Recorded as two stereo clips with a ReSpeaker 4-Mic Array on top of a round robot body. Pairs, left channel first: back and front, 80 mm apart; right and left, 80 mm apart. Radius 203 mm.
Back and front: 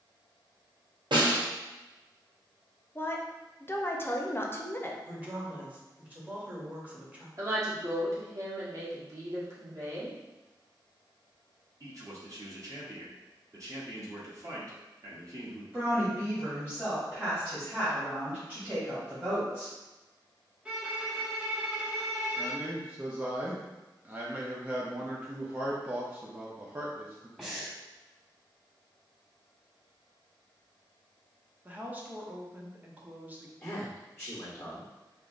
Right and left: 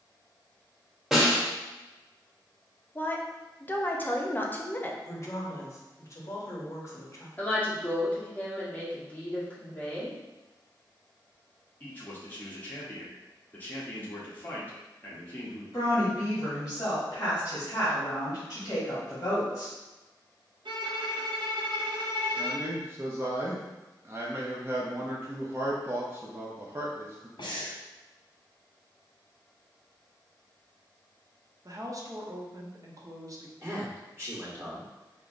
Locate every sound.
1.1 s a snare drum: 5° left, 1.3 m
3.0 s a woman speaking: 140° right, 0.9 m
5.1 s a woman speaking: 60° right, 1.4 m
7.4 s a woman speaking: 25° right, 1.9 m
11.8 s a man speaking: 30° right, 1.7 m
15.7 s a woman speaking: 60° right, 1.8 m
20.6 s a violin: 80° left, 0.7 m
22.4 s a man speaking: 60° left, 0.9 m
27.4 s breathing: 85° right, 1.0 m
31.6 s a woman speaking: 65° left, 1.0 m
33.6 s a man speaking: 130° left, 1.5 m